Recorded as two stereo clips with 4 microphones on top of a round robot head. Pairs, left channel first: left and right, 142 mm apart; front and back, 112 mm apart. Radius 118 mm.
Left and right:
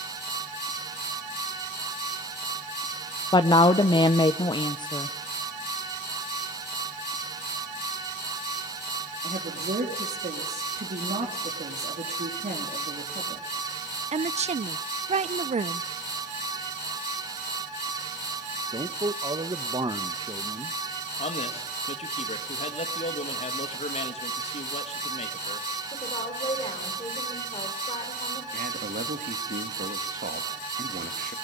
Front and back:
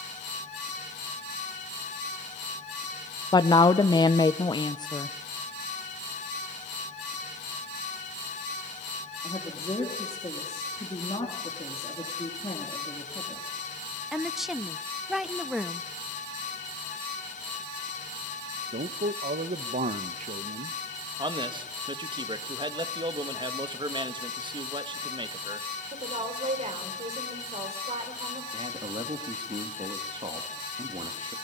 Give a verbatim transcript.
But now the man made no answer. I have observed his face to be not the face of a true friend of the Republic. And the chimney, right in the room. Don't go out of the barn, children. On this, Mister Keeper, who had let the old woman have most of her management to see what she could make of her. But the dolls lay down, facing themselves flat upon the floor. Add a level teaspoon of salt and one of sugar.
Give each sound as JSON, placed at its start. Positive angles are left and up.
{"t": 3.3, "sound": "a woman speaking", "azimuth_deg": 40, "distance_m": 0.8}
{"t": 9.2, "sound": "a woman speaking", "azimuth_deg": -60, "distance_m": 3.0}
{"t": 14.1, "sound": "a woman speaking", "azimuth_deg": -90, "distance_m": 0.6}
{"t": 18.7, "sound": "a man speaking", "azimuth_deg": -155, "distance_m": 0.7}
{"t": 21.2, "sound": "a man speaking", "azimuth_deg": 140, "distance_m": 1.8}
{"t": 25.9, "sound": "a woman speaking", "azimuth_deg": 155, "distance_m": 4.0}
{"t": 28.5, "sound": "a man speaking", "azimuth_deg": -125, "distance_m": 1.6}